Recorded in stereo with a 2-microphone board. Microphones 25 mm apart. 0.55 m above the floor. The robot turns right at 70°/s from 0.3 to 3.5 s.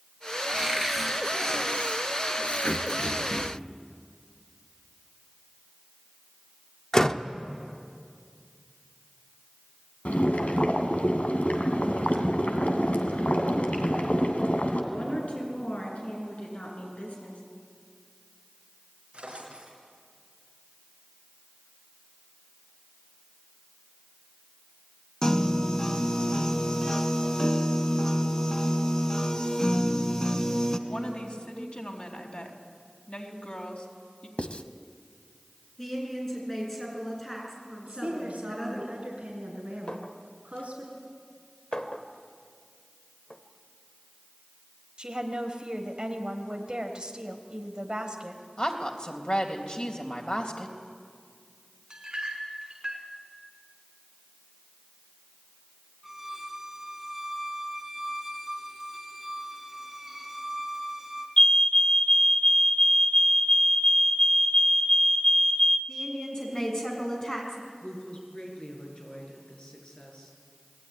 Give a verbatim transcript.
Now you girls. You... The Indians had made several attacks on settlers on other underpinning of the railing. Close with. She had no fear that anyone would dare to steal either the basket. I've got some bread and cheese in my basket. The Indians had made several attacks. Ruth was greatly overjoyed at this success.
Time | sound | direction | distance
0.5 | a cupboard door | 45° right | 3.5 m
6.9 | a door slam | 30° left (ahead or behind) | 0.8 m
10.1 | boiling | 80° left | 2.5 m
14.9 | a woman speaking | 80° left | 8 m
19.1 | a drawer | 45° right (ahead or behind) | 5 m
25.2 | a piano | 25° left (ahead or behind) | 1.6 m
30.9 | a woman speaking | 40° left (ahead or behind) | 4 m
34.4 | writing | 60° left (ahead or behind) | 1.2 m
35.8 | a woman speaking | 20° left (ahead or behind) | 8 m
37.9 | a woman speaking | 50° right (ahead or behind) | 6.5 m
39.9 | a clink | 50° left (ahead or behind) | 1.7 m
45.0 | a woman speaking | 30° right (ahead or behind) | 3 m
48.6 | a woman speaking | 40° left (ahead or behind) | 3.5 m
51.9 | a clink | 25° right (ahead or behind) | 4 m
56.0 | a violin | 5° right (ahead or behind) | 4.5 m
61.4 | a fire alarm | 35° left (ahead or behind) | 2 m
65.9 | a woman speaking | 30° left (ahead or behind) | 5.5 m
67.8 | a woman speaking | 50° left (ahead or behind) | 7 m